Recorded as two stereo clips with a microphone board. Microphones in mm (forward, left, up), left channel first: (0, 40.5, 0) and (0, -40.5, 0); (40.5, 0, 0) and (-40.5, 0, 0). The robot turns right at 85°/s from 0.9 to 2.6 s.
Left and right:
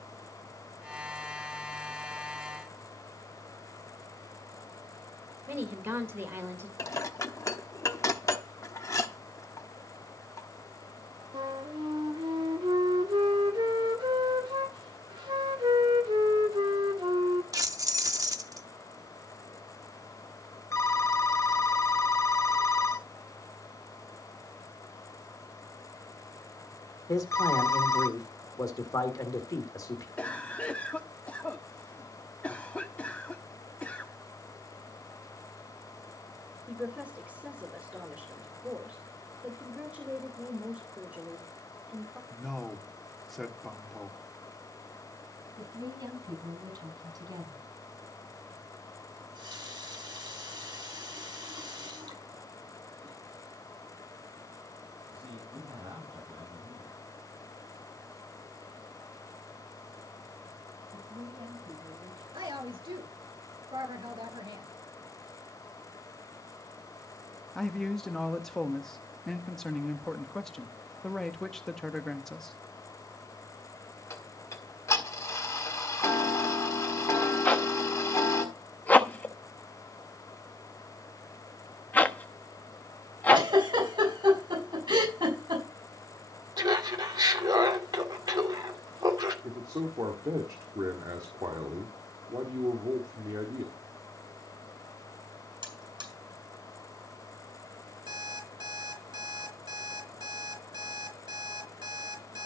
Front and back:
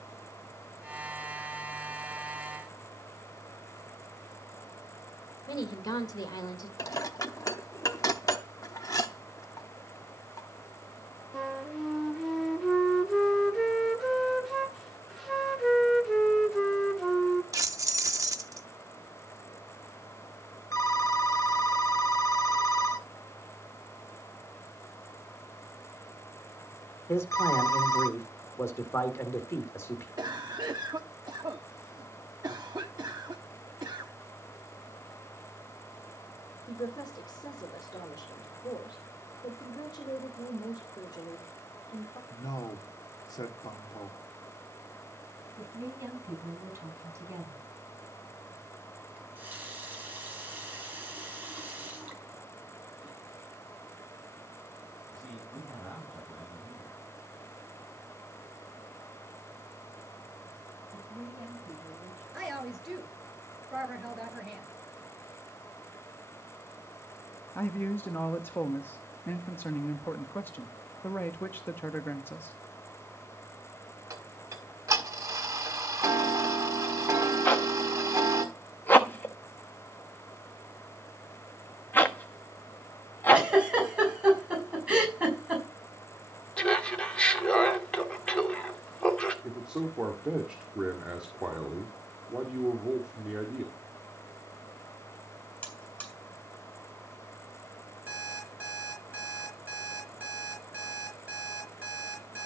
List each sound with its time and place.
5.5 s a woman speaking: 30° right, 2.5 m
6.8 s dishes clattering: 40° left, 0.8 m
11.3 s a flute: 90° right, 1.2 m
17.5 s keys jangling: 135° right, 0.7 m
20.7 s a phone ringing: 40° left, 1.0 m
27.1 s a man speaking: 55° left, 1.8 m
30.2 s a cough: 160° left, 1.0 m
36.7 s a woman speaking: 20° right, 2.5 m
42.3 s a man speaking: straight ahead, 2 m
45.6 s a woman speaking: 125° right, 5.5 m
49.2 s a running tap: 115° right, 3 m
55.1 s a man speaking: 80° right, 6 m
60.9 s a woman speaking: 115° right, 4.5 m
62.3 s a woman speaking: 100° right, 9 m
67.5 s a man speaking: 10° left, 0.8 m
74.1 s ticking: 135° left, 1.7 m
77.5 s a zipper: 40° left, 1.0 m
83.3 s a giggle: 105° right, 6 m
86.6 s laughter: 75° right, 2.5 m
89.4 s a man speaking: 105° right, 1.6 m
95.6 s a buzzer: 75° right, 5 m
98.1 s an alarm clock: 110° right, 4.5 m